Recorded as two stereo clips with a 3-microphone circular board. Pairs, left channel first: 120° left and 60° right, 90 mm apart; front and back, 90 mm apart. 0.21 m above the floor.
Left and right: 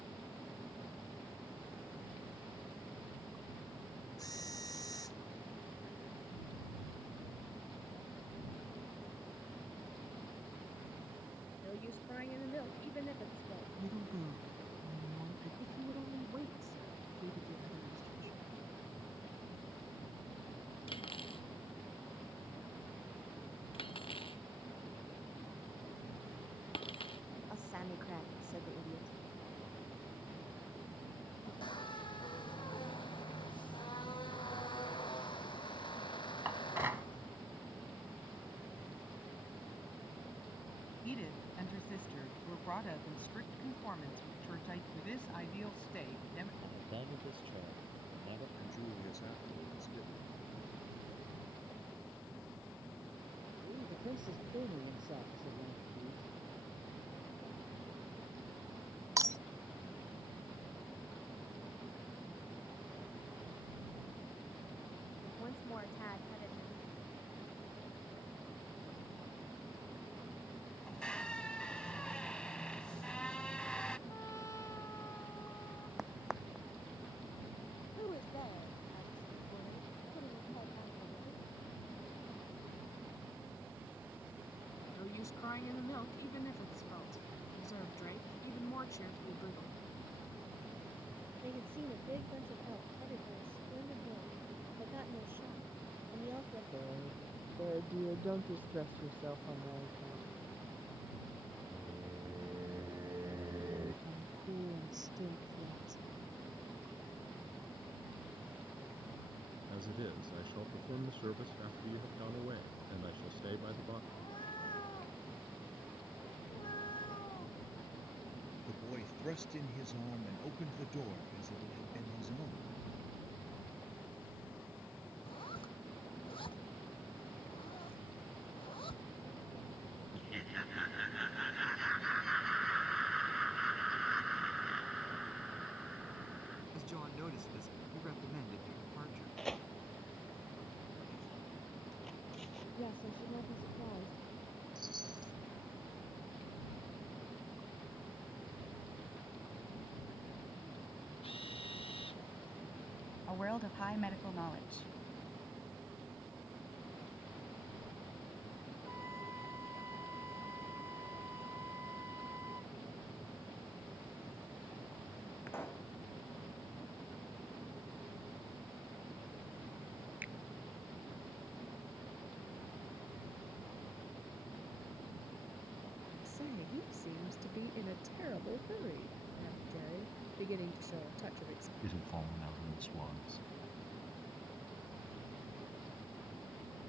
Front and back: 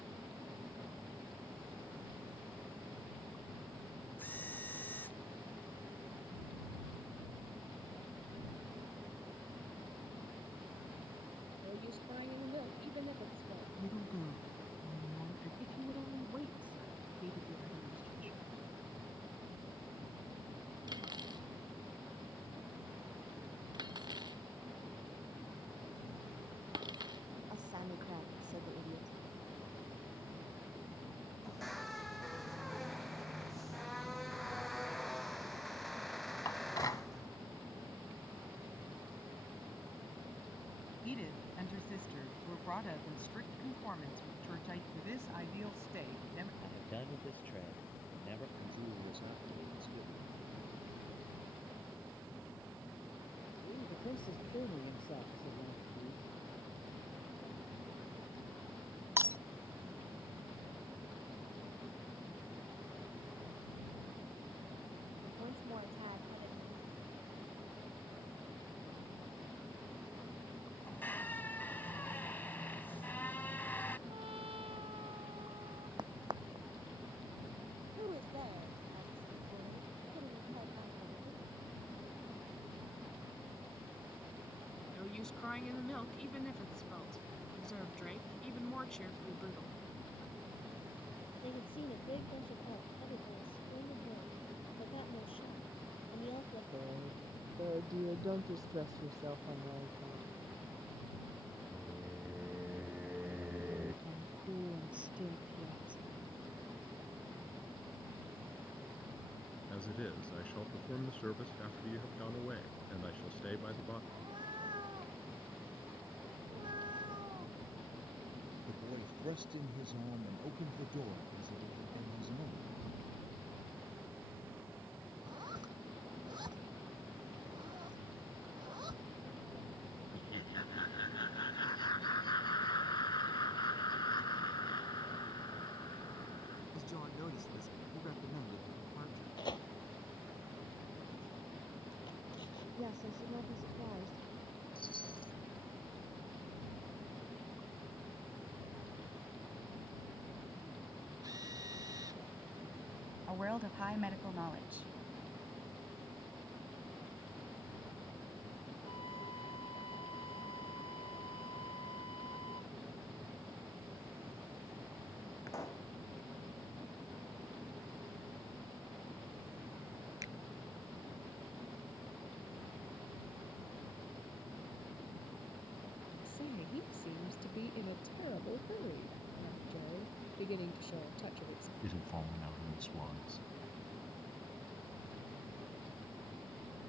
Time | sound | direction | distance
4.2 | a drill | 70° left | ?
11.6 | a woman speaking | 170° right | ?
13.8 | a woman speaking | 45° right | ?
15.6 | a woman speaking | 110° right | ?
20.9 | cutlery clinking | 140° left | ?
27.5 | a woman speaking | 140° right | ?
31.4 | a squeak | 90° left | ?
36.5 | dishes clattering | 10° right | ?
41.0 | a woman speaking | 60° left | ?
44.9 | a man speaking | straight behind | ?
46.6 | a man speaking | 70° right | ?
48.6 | a man speaking | 170° left | ?
53.6 | a man speaking | 25° right | ?
59.2 | breaking glass | 115° right | ?
65.4 | a woman speaking | 175° right | ?
70.8 | a squeak | 50° left | ?
74.1 | a trumpet | 175° left | ?
76.0 | a crack | 145° right | ?
78.0 | a woman speaking | 160° left | ?
85.0 | a woman speaking | 80° left | ?
91.4 | a woman speaking | 5° left | ?
96.7 | a woman speaking | 130° right | ?
101.7 | singing | 105° right | ?
104.0 | a woman speaking | 105° right | ?
109.7 | a man speaking | 75° right | ?
114.1 | a cat meowing | 150° left | ?
118.7 | a man speaking | 155° right | ?
125.2 | a zipper | 140° left | ?
130.1 | laughter | 25° left | ?
136.7 | a woman speaking | 20° left | ?
139.4 | tearing paper | 35° left | ?
142.7 | a woman speaking | 140° left | ?
144.8 | a chime | 20° right | ?
151.2 | a drill | 130° left | ?
153.3 | a woman speaking | 155° left | ?
158.9 | a flute | straight ahead | ?
165.5 | a pop | 55° left | ?
170.2 | a finger snap | 130° right | ?
176.1 | a woman speaking | 10° right | ?
181.8 | a man speaking | 60° left | ?